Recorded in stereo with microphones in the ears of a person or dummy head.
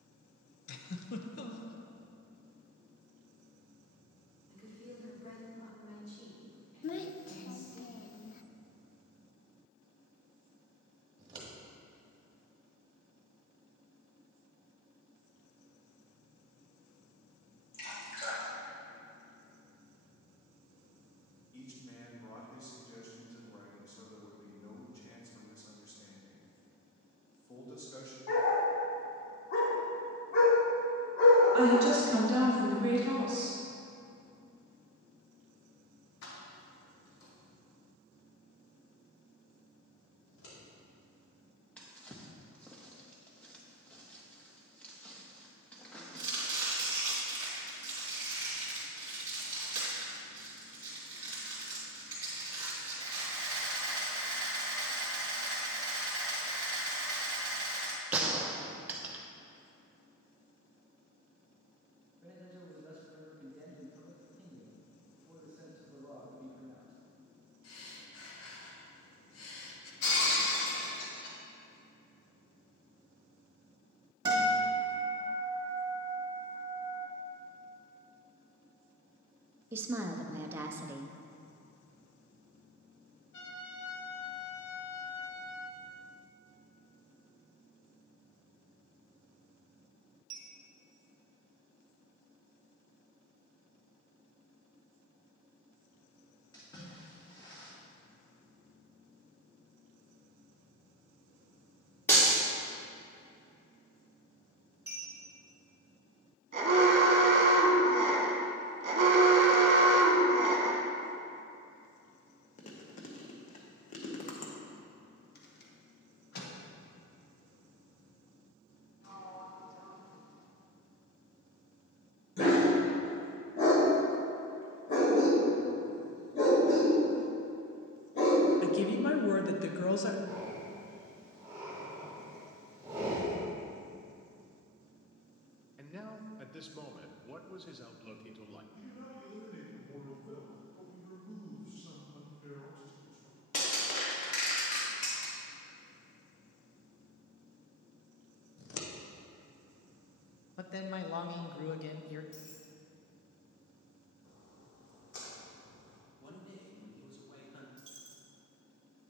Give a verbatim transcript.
Each man brought his suggestions in writing so there would be no chance for misunderstanding. Full discussion. I had just come down from the great house. You smiled at my audacity. That the girls are... And now, at this moment, what was his outlook into life? We have not eliminated mortal filth, but we removed some unfair obstacles. But then my longing grew again here.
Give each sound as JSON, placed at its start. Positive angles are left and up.
{"t": 0.7, "sound": "a giggle", "side_deg": 50, "distance_m": 0.6}
{"t": 4.5, "sound": "a woman speaking", "side_deg": 45, "distance_m": 2.5}
{"t": 6.8, "sound": "a child speaking", "side_deg": 50, "distance_m": 0.6}
{"t": 11.2, "sound": "scissors", "side_deg": -30, "distance_m": 1.4}
{"t": 17.7, "sound": "dripping", "side_deg": 50, "distance_m": 2.5}
{"t": 21.5, "sound": "a man speaking", "side_deg": 20, "distance_m": 1.5}
{"t": 28.3, "sound": "a dog barking", "side_deg": 60, "distance_m": 1.6}
{"t": 31.5, "sound": "a woman speaking", "side_deg": -15, "distance_m": 2.5}
{"t": 36.2, "sound": "keys jangling", "side_deg": 65, "distance_m": 1.8}
{"t": 40.3, "sound": "scissors", "side_deg": 80, "distance_m": 2.5}
{"t": 41.8, "sound": "a drawer", "side_deg": 5, "distance_m": 1.0}
{"t": 46.2, "sound": "chopping", "side_deg": -20, "distance_m": 2.5}
{"t": 53.0, "sound": "a camera shutter", "side_deg": -20, "distance_m": 1.8}
{"t": 58.1, "sound": "a gunshot", "side_deg": -10, "distance_m": 0.7}
{"t": 62.2, "sound": "a man speaking", "side_deg": -10, "distance_m": 2.5}
{"t": 67.6, "sound": "breathing", "side_deg": 75, "distance_m": 1.2}
{"t": 70.0, "sound": "breaking glass", "side_deg": 65, "distance_m": 1.4}
{"t": 74.2, "sound": "a guitar", "side_deg": -25, "distance_m": 1.4}
{"t": 79.7, "sound": "a woman speaking", "side_deg": -10, "distance_m": 0.6}
{"t": 83.3, "sound": "a trumpet", "side_deg": 65, "distance_m": 2.5}
{"t": 90.3, "sound": "a clink", "side_deg": -30, "distance_m": 1.1}
{"t": 96.5, "sound": "a splash", "side_deg": 20, "distance_m": 1.7}
{"t": 102.1, "sound": "breaking glass", "side_deg": 10, "distance_m": 1.6}
{"t": 104.9, "sound": "a clink", "side_deg": -15, "distance_m": 2.5}
{"t": 106.5, "sound": "an alarm", "side_deg": -35, "distance_m": 1.4}
{"t": 112.6, "sound": "chewing", "side_deg": 40, "distance_m": 0.9}
{"t": 115.3, "sound": "a rattle", "side_deg": 60, "distance_m": 1.2}
{"t": 119.0, "sound": "a sliding door", "side_deg": 60, "distance_m": 1.2}
{"t": 122.4, "sound": "a dog barking", "side_deg": 40, "distance_m": 2.0}
{"t": 128.6, "sound": "a woman speaking", "side_deg": 65, "distance_m": 0.6}
{"t": 130.3, "sound": "breathing", "side_deg": -20, "distance_m": 1.8}
{"t": 135.8, "sound": "a man speaking", "side_deg": 0, "distance_m": 0.6}
{"t": 138.7, "sound": "a man speaking", "side_deg": 40, "distance_m": 2.5}
{"t": 143.5, "sound": "crushing", "side_deg": 45, "distance_m": 1.5}
{"t": 148.6, "sound": "scissors", "side_deg": 60, "distance_m": 0.8}
{"t": 150.6, "sound": "a man speaking", "side_deg": 60, "distance_m": 0.6}
{"t": 152.3, "sound": "keys jangling", "side_deg": 65, "distance_m": 0.8}
{"t": 154.2, "sound": "a splash", "side_deg": 65, "distance_m": 1.9}
{"t": 156.2, "sound": "a man speaking", "side_deg": 25, "distance_m": 1.0}
{"t": 157.8, "sound": "a dropped coin", "side_deg": -35, "distance_m": 1.4}